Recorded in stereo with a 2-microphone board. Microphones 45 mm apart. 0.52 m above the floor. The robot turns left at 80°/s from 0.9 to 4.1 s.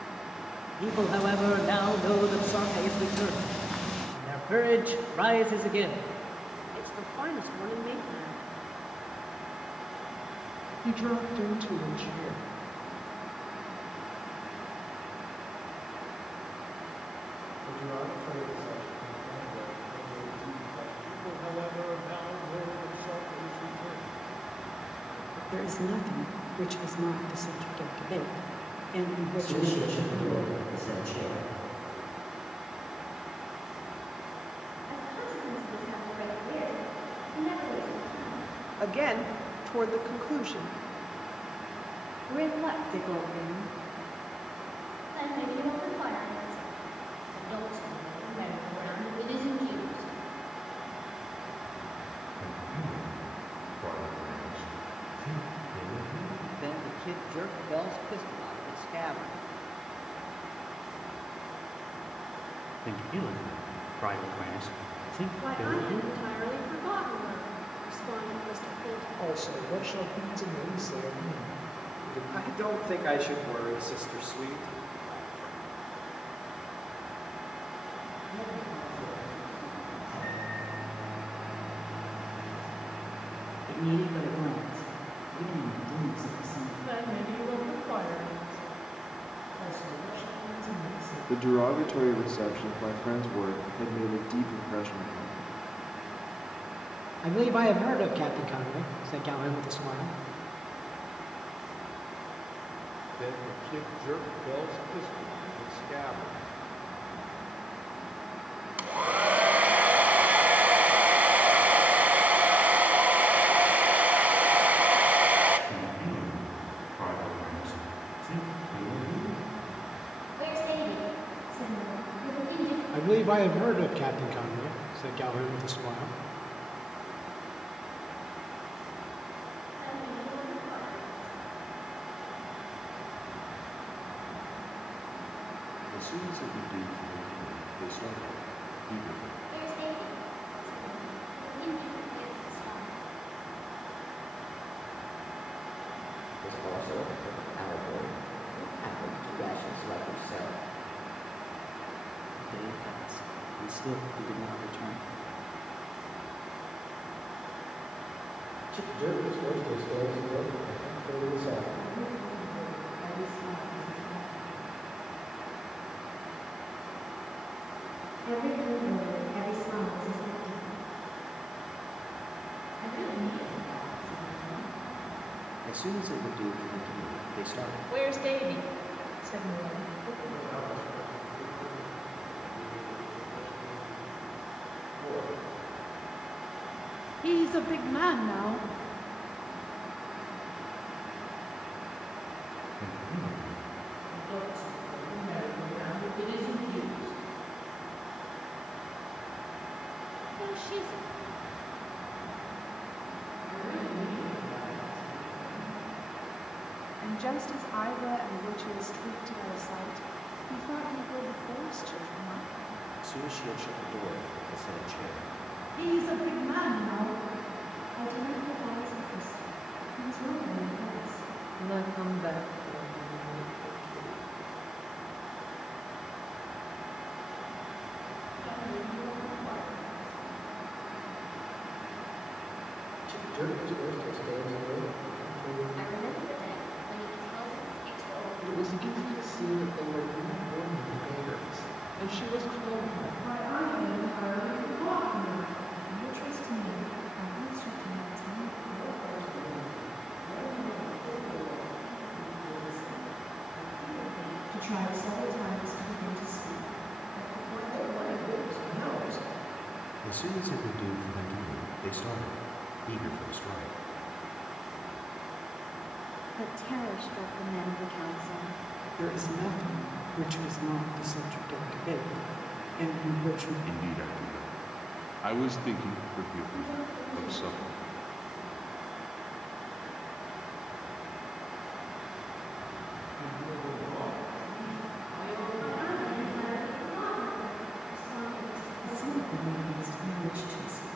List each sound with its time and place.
0.8 s a man speaking: 155° right, 0.9 m; by 6.1 s 50° right, 0.9 m
6.8 s a woman speaking: 45° right (ahead or behind), 0.9 m
10.8 s a woman speaking: 25° right (ahead or behind), 1.1 m
17.7 s a man speaking: 30° right (ahead or behind), 2 m
21.0 s a man speaking: 35° right (ahead or behind), 1.2 m
25.5 s a man speaking: 5° left (ahead or behind), 1.1 m
29.4 s a man speaking: 20° left (ahead or behind), 5 m
34.9 s a woman speaking: 45° right (ahead or behind), 5 m
38.8 s a woman speaking: 15° right (ahead or behind), 0.7 m
42.3 s a woman speaking: 35° right (ahead or behind), 0.9 m
45.1 s a woman speaking: 65° right (ahead or behind), 3.5 m
47.3 s a woman speaking: 60° right (ahead or behind), 3 m
52.4 s a man speaking: 30° right (ahead or behind), 1.9 m
56.6 s a man speaking: 25° right (ahead or behind), 0.7 m
62.9 s a man speaking: 15° left (ahead or behind), 0.8 m
65.4 s a woman speaking: 20° right (ahead or behind), 1.3 m
69.2 s a woman speaking: 10° left (ahead or behind), 1.4 m
72.3 s a man speaking: 25° right (ahead or behind), 1.0 m
78.3 s a man speaking: 30° right (ahead or behind), 4 m
80.1 s a microwave: 20° right (ahead or behind), 3.5 m
83.7 s a man speaking: 25° left (ahead or behind), 1.1 m
86.8 s a woman speaking: 20° right (ahead or behind), 1.9 m
89.5 s a woman speaking: 80° right, 5.5 m
91.3 s a man speaking: 20° left (ahead or behind), 0.7 m
97.2 s a man speaking: 15° right (ahead or behind), 0.9 m
103.2 s a man speaking: 20° right (ahead or behind), 1.1 m
108.8 s a hair dryer: 35° right (ahead or behind), 0.5 m
115.7 s a man speaking: 10° left (ahead or behind), 3.5 m
120.4 s a woman speaking: 75° right (ahead or behind), 3 m
122.9 s a man speaking: 5° right (ahead or behind), 1.0 m
129.8 s a woman speaking: 50° right (ahead or behind), 5.5 m
135.9 s a man speaking: 35° left (ahead or behind), 1.0 m
139.5 s a woman speaking: 35° right (ahead or behind), 3 m
146.4 s a man speaking: 45° left (ahead or behind), 1.2 m
152.4 s a man speaking: 25° right (ahead or behind), 0.8 m
158.7 s a man speaking: 45° right (ahead or behind), 1.6 m
161.8 s a woman speaking: 40° left (ahead or behind), 4 m
168.2 s a woman speaking: 10° right (ahead or behind), 5 m
172.8 s a woman speaking: 70° right (ahead or behind), 5 m
175.7 s a man speaking: 30° right (ahead or behind), 0.9 m
177.9 s a woman speaking: 30° right (ahead or behind), 2 m
180.2 s a man speaking: 30° right (ahead or behind), 4 m
187.2 s a woman speaking: 25° left (ahead or behind), 0.9 m
192.8 s a man speaking: 65° right (ahead or behind), 1.9 m
194.1 s a woman speaking: 10° right (ahead or behind), 6 m
200.4 s a woman speaking: 25° right (ahead or behind), 1.5 m
203.4 s a woman speaking: 30° right (ahead or behind), 5.5 m
207.0 s a woman speaking: 15° left (ahead or behind), 0.9 m
213.0 s a man speaking: 10° right (ahead or behind), 1.1 m
215.8 s a woman speaking: 75° right (ahead or behind), 3 m
218.0 s a woman speaking: 55° right (ahead or behind), 4 m
220.0 s a woman speaking: 10° left (ahead or behind), 5 m
221.6 s a woman speaking: 20° right (ahead or behind), 1.1 m
228.4 s a woman speaking: 15° left (ahead or behind), 5 m
233.1 s a man speaking: 40° right (ahead or behind), 2.5 m
235.8 s a woman speaking: 10° left (ahead or behind), 2.5 m
238.4 s a woman speaking: 10° right (ahead or behind), 1.6 m
243.2 s a woman speaking: 15° right (ahead or behind), 6 m
245.8 s a woman speaking: 75° right (ahead or behind), 3 m
248.7 s a woman speaking: 30° left (ahead or behind), 5.5 m
254.5 s a woman speaking: 50° right (ahead or behind), 4 m
257.5 s a man speaking: 70° right (ahead or behind), 3.5 m
260.0 s a man speaking: 40° left (ahead or behind), 1.0 m
266.4 s a woman speaking: 15° left (ahead or behind), 0.7 m
269.0 s a man speaking: 15° right (ahead or behind), 1.2 m
273.6 s a man speaking: 5° left (ahead or behind), 0.7 m
276.5 s a woman speaking: 40° right (ahead or behind), 2.5 m
283.2 s a man speaking: 25° right (ahead or behind), 5 m
285.6 s a woman speaking: 25° right (ahead or behind), 4 m
288.8 s a woman speaking: 30° right (ahead or behind), 5 m